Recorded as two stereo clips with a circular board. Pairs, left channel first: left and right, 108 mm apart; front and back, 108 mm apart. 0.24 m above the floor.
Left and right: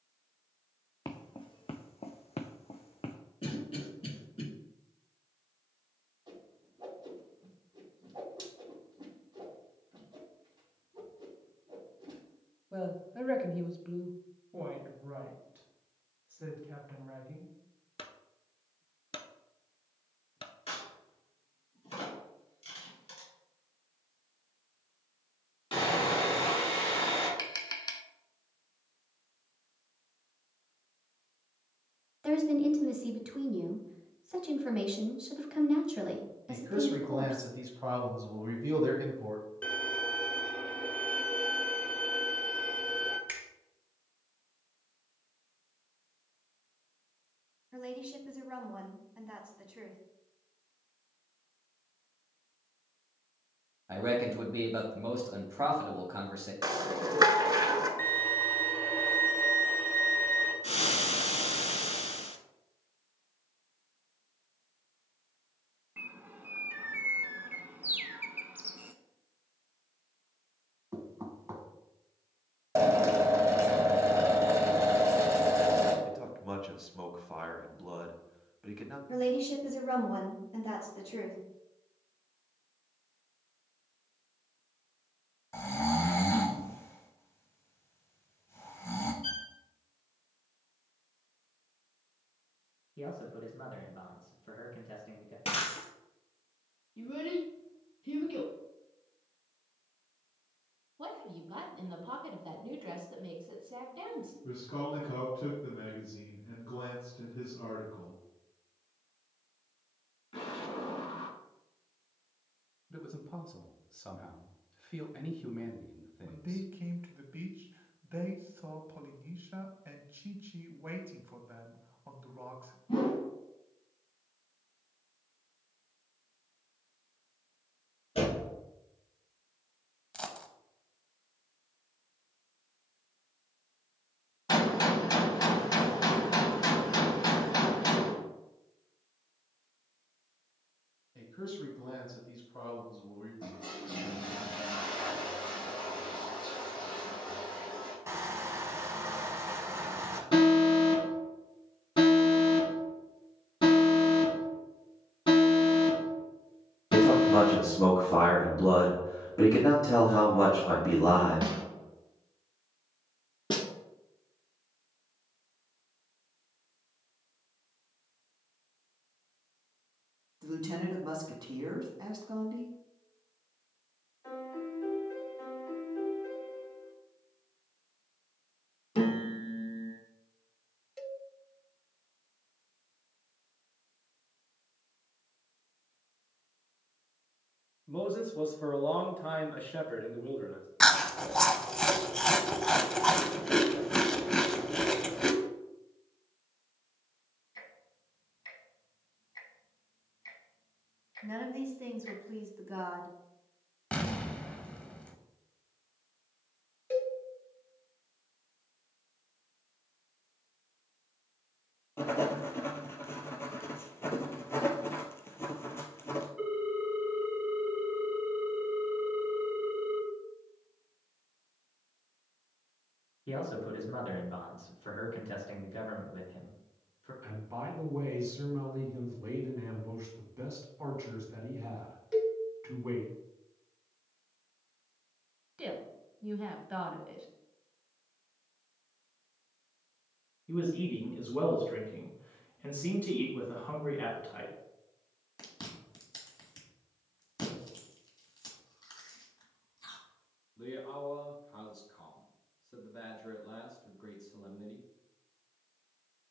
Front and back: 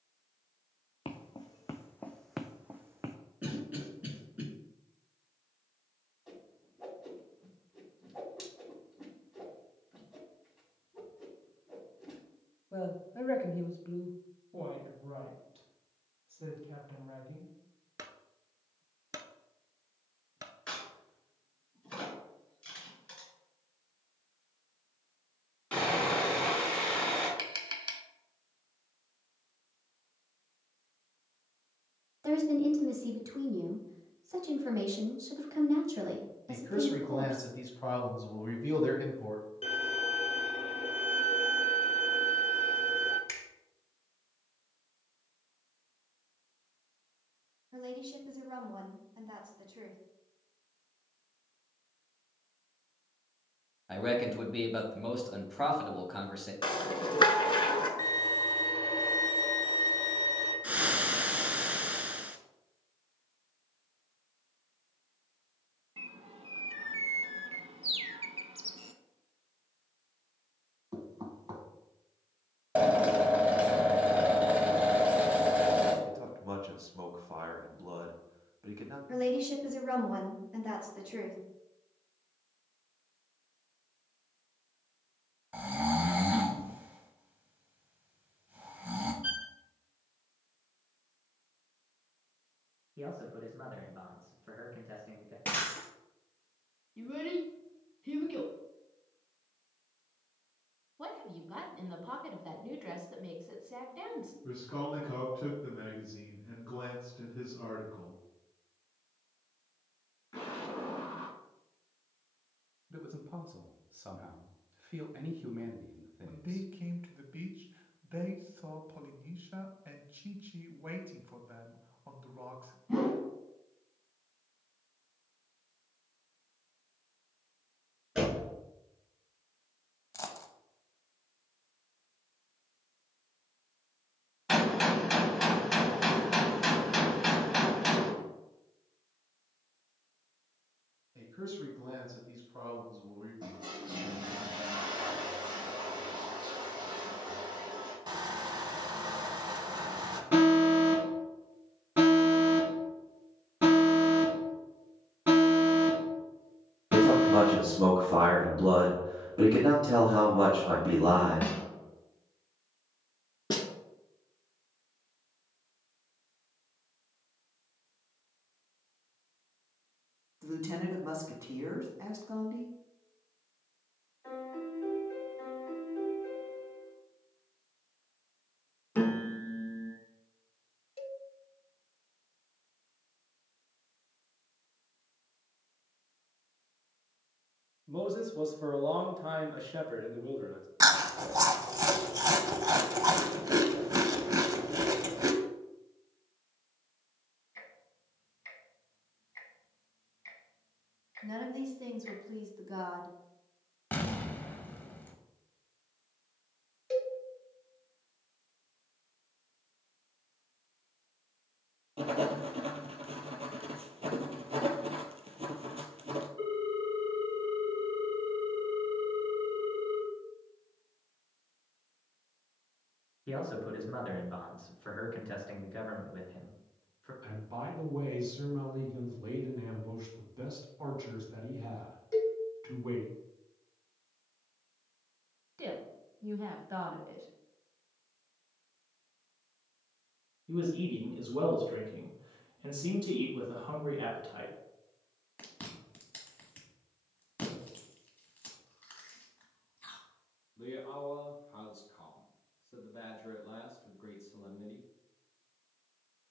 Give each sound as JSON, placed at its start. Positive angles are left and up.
{"t": 1.1, "sound": "footsteps", "azimuth_deg": 40, "distance_m": 1.0}
{"t": 3.4, "sound": "a cough", "azimuth_deg": 105, "distance_m": 3.0}
{"t": 6.3, "sound": "a whoosh", "azimuth_deg": -95, "distance_m": 1.8}
{"t": 12.7, "sound": "a woman speaking", "azimuth_deg": -10, "distance_m": 1.1}
{"t": 14.5, "sound": "a woman speaking", "azimuth_deg": -160, "distance_m": 3.0}
{"t": 18.0, "sound": "a clunk", "azimuth_deg": 125, "distance_m": 0.6}
{"t": 20.7, "sound": "a crack", "azimuth_deg": 80, "distance_m": 3.5}
{"t": 25.7, "sound": "sawing", "azimuth_deg": 75, "distance_m": 3.0}
{"t": 27.4, "sound": "tapping", "azimuth_deg": 140, "distance_m": 0.6}
{"t": 32.2, "sound": "a woman speaking", "azimuth_deg": -165, "distance_m": 1.4}
{"t": 36.5, "sound": "a man speaking", "azimuth_deg": -50, "distance_m": 1.4}
{"t": 39.6, "sound": "a violin", "azimuth_deg": 15, "distance_m": 1.1}
{"t": 43.3, "sound": "a finger snap", "azimuth_deg": -30, "distance_m": 1.0}
{"t": 47.7, "sound": "a woman speaking", "azimuth_deg": -165, "distance_m": 1.4}
{"t": 53.9, "sound": "a man speaking", "azimuth_deg": -90, "distance_m": 1.3}
{"t": 56.6, "sound": "a rattle", "azimuth_deg": -40, "distance_m": 0.9}
{"t": 58.0, "sound": "a violin", "azimuth_deg": 30, "distance_m": 1.0}
{"t": 60.6, "sound": "frying", "azimuth_deg": 105, "distance_m": 0.6}
{"t": 66.0, "sound": "a bird", "azimuth_deg": -160, "distance_m": 0.5}
{"t": 70.9, "sound": "knocking", "azimuth_deg": -145, "distance_m": 1.1}
{"t": 72.8, "sound": "a drill", "azimuth_deg": -120, "distance_m": 1.1}
{"t": 76.0, "sound": "a man speaking", "azimuth_deg": -175, "distance_m": 1.2}
{"t": 79.1, "sound": "a woman speaking", "azimuth_deg": 100, "distance_m": 3.5}
{"t": 85.5, "sound": "snoring", "azimuth_deg": 125, "distance_m": 1.0}
{"t": 89.2, "sound": "a violin", "azimuth_deg": -105, "distance_m": 1.1}
{"t": 93.0, "sound": "a man speaking", "azimuth_deg": 115, "distance_m": 2.0}
{"t": 95.5, "sound": "breaking glass", "azimuth_deg": 75, "distance_m": 1.5}
{"t": 97.0, "sound": "a child speaking", "azimuth_deg": 85, "distance_m": 1.0}
{"t": 101.0, "sound": "a woman speaking", "azimuth_deg": -100, "distance_m": 1.8}
{"t": 104.4, "sound": "a man speaking", "azimuth_deg": 75, "distance_m": 3.0}
{"t": 110.3, "sound": "an explosion", "azimuth_deg": 55, "distance_m": 3.5}
{"t": 112.9, "sound": "a man speaking", "azimuth_deg": 155, "distance_m": 0.9}
{"t": 116.2, "sound": "a man speaking", "azimuth_deg": -135, "distance_m": 1.0}
{"t": 122.9, "sound": "a whoosh", "azimuth_deg": 95, "distance_m": 1.4}
{"t": 128.2, "sound": "a door slam", "azimuth_deg": 100, "distance_m": 2.5}
{"t": 130.1, "sound": "a dropped coin", "azimuth_deg": 20, "distance_m": 0.6}
{"t": 134.5, "sound": "a gunshot", "azimuth_deg": 85, "distance_m": 1.0}
{"t": 141.2, "sound": "a man speaking", "azimuth_deg": 130, "distance_m": 3.0}
{"t": 143.4, "sound": "a toilet flushing", "azimuth_deg": 135, "distance_m": 2.5}
{"t": 148.1, "sound": "crushing", "azimuth_deg": -150, "distance_m": 0.9}
{"t": 150.3, "sound": "an alarm", "azimuth_deg": 110, "distance_m": 2.5}
{"t": 156.9, "sound": "a man speaking", "azimuth_deg": 140, "distance_m": 2.0}
{"t": 161.4, "sound": "a snare drum", "azimuth_deg": -70, "distance_m": 0.7}
{"t": 163.5, "sound": "a snare drum", "azimuth_deg": 50, "distance_m": 1.2}
{"t": 170.4, "sound": "a woman speaking", "azimuth_deg": -125, "distance_m": 2.0}
{"t": 174.2, "sound": "a piano", "azimuth_deg": 55, "distance_m": 2.0}
{"t": 178.9, "sound": "a piano", "azimuth_deg": 70, "distance_m": 1.1}
{"t": 181.0, "sound": "a cowbell", "azimuth_deg": 5, "distance_m": 0.6}
{"t": 187.9, "sound": "a man speaking", "azimuth_deg": 155, "distance_m": 1.8}
{"t": 190.8, "sound": "chewing", "azimuth_deg": 170, "distance_m": 0.6}
{"t": 197.6, "sound": "ticking", "azimuth_deg": 55, "distance_m": 1.2}
{"t": 201.2, "sound": "a woman speaking", "azimuth_deg": -150, "distance_m": 1.2}
{"t": 203.9, "sound": "an explosion", "azimuth_deg": 35, "distance_m": 0.7}
{"t": 206.9, "sound": "a cowbell", "azimuth_deg": 80, "distance_m": 1.5}
{"t": 212.0, "sound": "writing", "azimuth_deg": 155, "distance_m": 0.9}
{"t": 216.4, "sound": "a ringtone", "azimuth_deg": -165, "distance_m": 1.4}
{"t": 223.3, "sound": "a man speaking", "azimuth_deg": 80, "distance_m": 3.5}
{"t": 227.2, "sound": "a man speaking", "azimuth_deg": -145, "distance_m": 2.5}
{"t": 232.1, "sound": "a cowbell", "azimuth_deg": -10, "distance_m": 1.4}
{"t": 235.6, "sound": "a woman speaking", "azimuth_deg": -160, "distance_m": 1.1}
{"t": 240.5, "sound": "a man speaking", "azimuth_deg": 160, "distance_m": 1.9}
{"t": 245.4, "sound": "chewing", "azimuth_deg": 70, "distance_m": 1.5}
{"t": 250.6, "sound": "a man speaking", "azimuth_deg": 50, "distance_m": 1.4}